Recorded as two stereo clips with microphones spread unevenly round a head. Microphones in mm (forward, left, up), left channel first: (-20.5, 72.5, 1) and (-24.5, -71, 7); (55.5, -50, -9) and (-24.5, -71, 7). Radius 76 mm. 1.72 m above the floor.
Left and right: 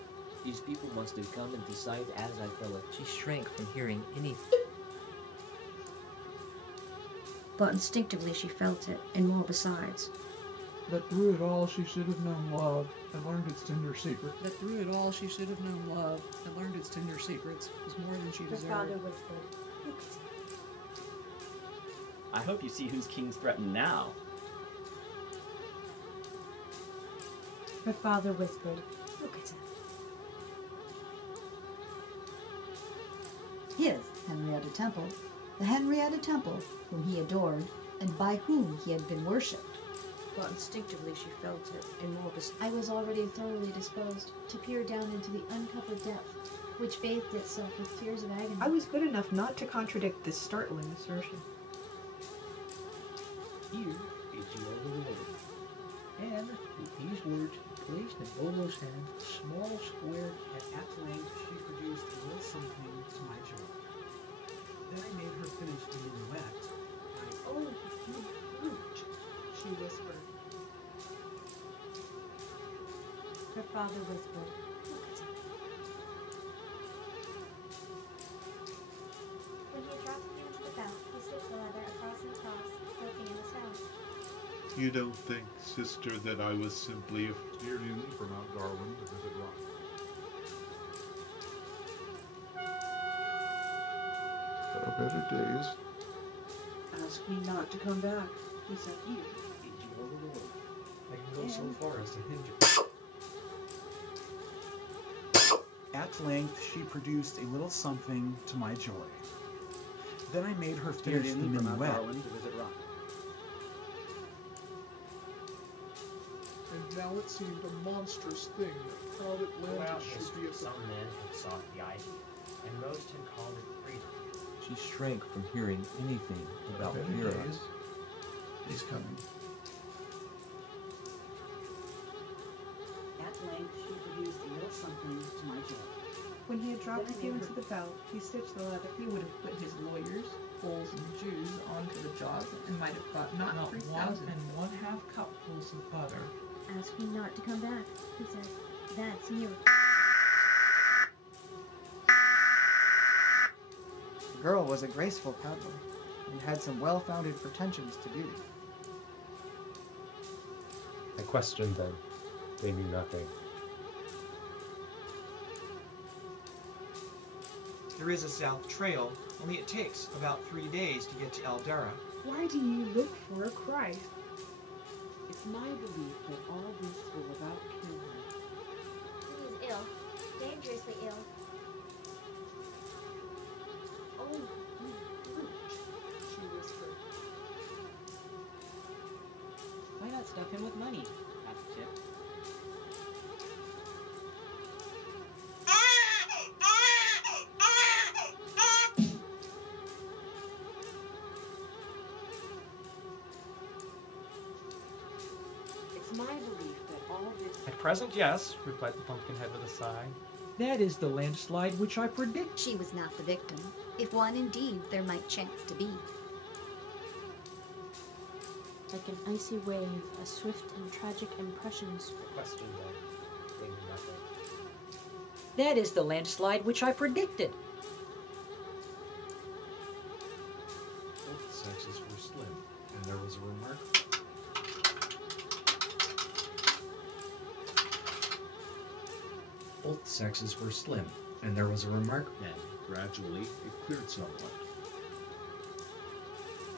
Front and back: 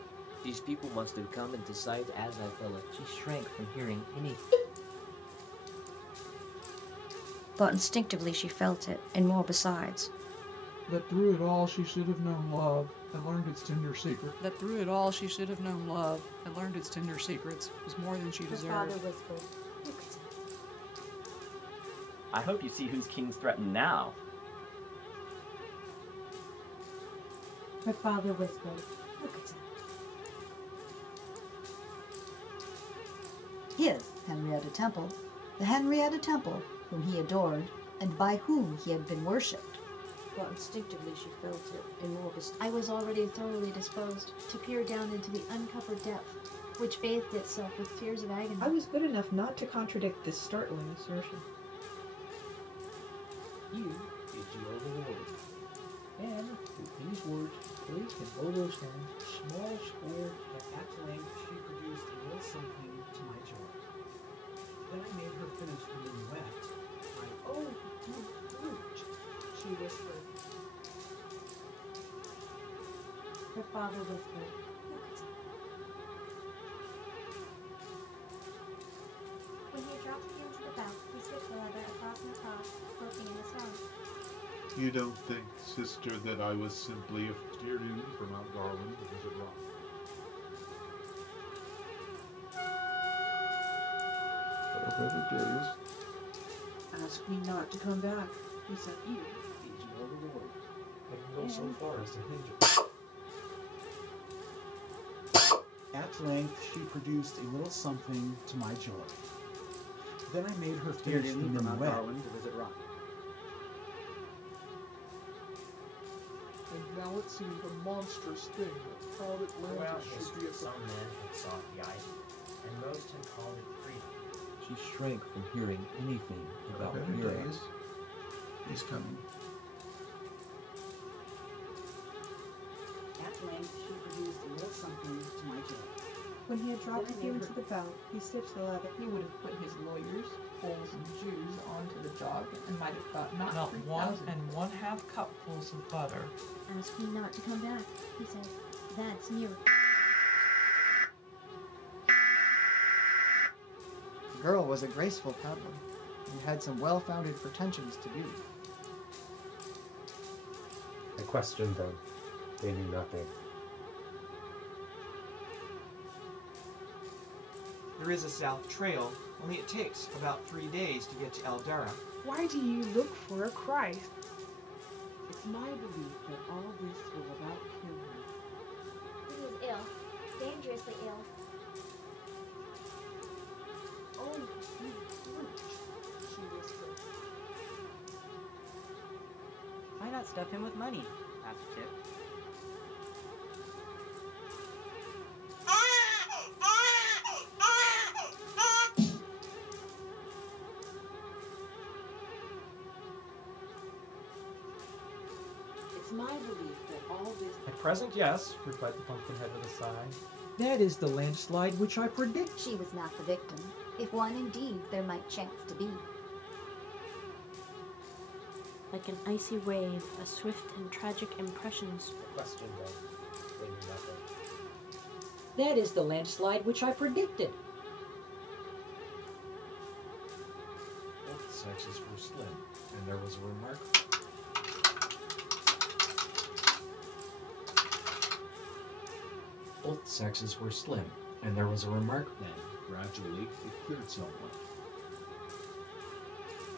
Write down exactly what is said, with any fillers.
These people must have come into sight as I fell. She shrank from hearing any. But instinctively she felt it, and more besides. That through it all she should have known love, and learned its tender secret. That through it all she should have known love, and learned its tender secrets, was more than she deserved. Her father whispered, I hope you see whose king's threatened now. Her father whispered, look at her. His Henrietta Temple, the Henrietta Temple whom he adored, and by whom he had been worshipped. But instinctively she felt it, and more besides. I was already thoroughly disposed to peer down into the uncovered depth, which bathed itself with tears of agony. I was good enough not to contradict this startling assertion. You is your reward. And with these words placed in Odo's hand, small, square, and at length she produced a little something to my joy. Then I made her finish the minuet. I, oh, you brute, she whispered. Her father whispered, look at him. When he drops you into the belt, he slips the leather across and across, floating in the snow. You don't think, sister, that I was simply a steered in for Mount Garland, Visit Rock? There are better days. Ask me not to come back, he said. You is your reward. I can go and so far as to hinge it. At length she produced a little something to my joy. Then I made her finish the minuet. Mount Garland to Visit Rock. And now it seemed a monstrous thing that proud Atlantis should history, be at the... Some men had sought the ideal, and most had called it freedom. She shrank from hearing anything about Vera. Days. He's coming. At length she produced a little something to my joy. When he had dropped you into the belt, he stitched the leather. He would have put his lawyers, Poles, and Jews onto the job, and might have got not, not three one thousand. And one half cupfuls of butter. Ask me not to come back, he said. That's near. The girl was a graceful peddler, and had some well-founded pretensions to beauty. I questioned them. They knew nothing. There is a south trail, only it takes about three days to get to Eldera. Why do you look for a Christ? It's my belief that all this will about kill her. He is ill, dangerously ill. Oh, you brute, she whispered. Why not stuff him with money? Asked Tip. It's my belief that all this... At present, yes, replied the Pumpkinhead with a sigh. That is the landslide which I predict. She was not the victim, if one indeed there might chance to be. Like an icy wave, a swift and tragic impressions. I questioned them. They knew nothing. That is the landslide which I predicted. Both sexes were slim, and there was a remark. Both sexes were slim, and there was a remark. Then, gradually, it cleared somewhat.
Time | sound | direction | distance
0.4 | a man speaking | 75° right | 0.8 m
2.9 | a man speaking | 105° left | 0.8 m
4.5 | a cowbell | 30° left | 1.2 m
7.6 | a woman speaking | 80° right | 0.7 m
10.9 | a woman speaking | 5° left | 0.6 m
14.4 | a woman speaking | 85° right | 0.6 m
18.5 | a woman speaking | 35° right | 1.0 m
22.3 | a man speaking | 110° right | 0.9 m
27.9 | a woman speaking | 70° left | 1.7 m
33.8 | a woman speaking | 30° right | 1.3 m
40.4 | a woman speaking | 70° left | 1.0 m
42.6 | a woman speaking | 60° right | 1.3 m
48.6 | a woman speaking | 165° right | 1.1 m
53.7 | a man speaking | 75° left | 1.2 m
60.7 | a man speaking | 55° left | 2.0 m
67.4 | a woman speaking | 65° left | 1.5 m
73.5 | a woman speaking | 90° left | 1.1 m
79.7 | a woman speaking | 30° left | 2.5 m
84.8 | a man speaking | 45° left | 0.7 m
87.5 | a man speaking | 5° right | 1.1 m
92.5 | a trumpet | 35° right | 0.5 m
94.7 | a man speaking | 145° left | 0.5 m
96.9 | a woman speaking | 35° left | 1.9 m
99.0 | a man speaking | 40° left | 1.2 m
101.1 | a man speaking | 60° left | 1.9 m
102.6 | a drill | 55° left | 1.4 m
105.9 | a man speaking | 155° left | 0.7 m
111.0 | a man speaking | 50° left | 0.6 m
116.7 | a woman speaking | 90° left | 0.9 m
119.7 | a man speaking | 30° left | 2 m
124.6 | a man speaking | 155° left | 0.6 m
126.7 | a man speaking | 25° left | 2.5 m
133.2 | a man speaking | 35° left | 1.5 m
136.5 | a woman speaking | 5° right | 1.4 m
139.0 | a woman speaking | 60° left | 2 m
143.5 | a woman speaking | 70° right | 1.3 m
146.7 | a woman speaking | 10° left | 1.0 m
149.7 | an alarm | 155° left | 0.6 m
154.3 | a man speaking | 25° left | 0.5 m
161.2 | a man speaking | 130° left | 0.8 m
168.0 | a man speaking | 65° left | 2 m
172.2 | a woman speaking | 85° right | 1.0 m
175.3 | a woman speaking | 55° left | 0.7 m
179.3 | a woman speaking | 50° left | 1.6 m
184.2 | a woman speaking | 65° left | 1.9 m
190.0 | a man speaking | 55° right | 0.8 m
195.7 | a baby crying | 90° left | 1.1 m
199.0 | a snare drum | 5° left | 0.6 m
205.9 | a woman speaking | 45° left | 1.9 m
207.7 | a man speaking | 175° right | 0.9 m
210.6 | a man speaking | straight ahead | 0.5 m
212.6 | a woman speaking | 100° left | 0.7 m
218.9 | a woman speaking | 55° right | 0.5 m
222.2 | a man speaking | 45° left | 1.4 m
225.6 | a man speaking | straight behind | 0.7 m
231.2 | a man speaking | 25° left | 1.7 m
233.9 | typing on a keyboard | 30° right | 1.6 m
239.8 | a man speaking | 55° left | 1.6 m
242.4 | a man speaking | 75° left | 1.7 m